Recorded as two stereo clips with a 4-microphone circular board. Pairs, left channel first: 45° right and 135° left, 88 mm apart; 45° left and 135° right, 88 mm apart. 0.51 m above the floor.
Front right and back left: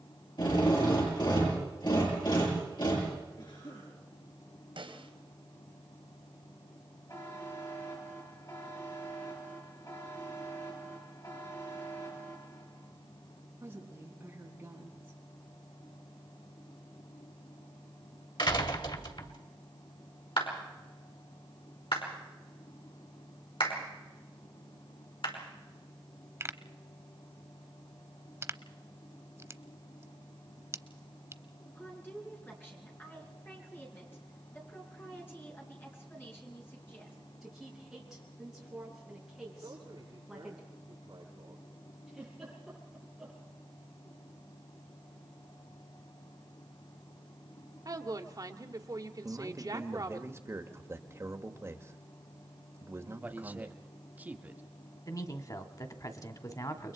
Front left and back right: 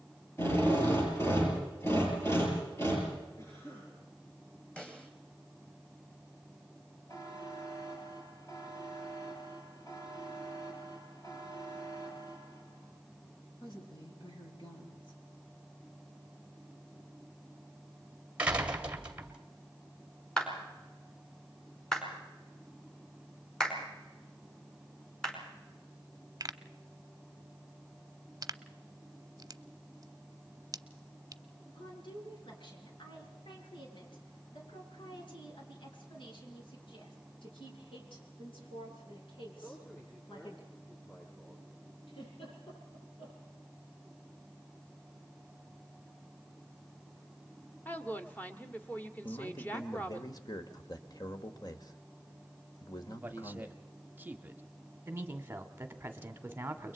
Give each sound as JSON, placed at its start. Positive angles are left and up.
{"t": 0.4, "sound": "a drill", "azimuth_deg": -15, "distance_m": 8.5}
{"t": 3.4, "sound": "a cough", "azimuth_deg": -15, "distance_m": 9.0}
{"t": 4.8, "sound": "a snare drum", "azimuth_deg": 125, "distance_m": 2.5}
{"t": 7.1, "sound": "a buzzer", "azimuth_deg": -5, "distance_m": 7.0}
{"t": 13.6, "sound": "a woman speaking", "azimuth_deg": 70, "distance_m": 6.0}
{"t": 18.4, "sound": "a door slam", "azimuth_deg": -60, "distance_m": 2.0}
{"t": 20.4, "sound": "a clap", "azimuth_deg": -40, "distance_m": 5.0}
{"t": 26.4, "sound": "a pop", "azimuth_deg": -175, "distance_m": 0.8}
{"t": 31.7, "sound": "a woman speaking", "azimuth_deg": 20, "distance_m": 5.5}
{"t": 37.4, "sound": "a woman speaking", "azimuth_deg": 50, "distance_m": 7.5}
{"t": 39.6, "sound": "a man speaking", "azimuth_deg": 95, "distance_m": 7.0}
{"t": 42.1, "sound": "a giggle", "azimuth_deg": 45, "distance_m": 10.0}
{"t": 47.9, "sound": "a woman speaking", "azimuth_deg": 110, "distance_m": 1.6}
{"t": 49.2, "sound": "a man speaking", "azimuth_deg": 80, "distance_m": 1.8}
{"t": 53.2, "sound": "a man speaking", "azimuth_deg": -175, "distance_m": 1.1}
{"t": 55.1, "sound": "a man speaking", "azimuth_deg": -75, "distance_m": 1.8}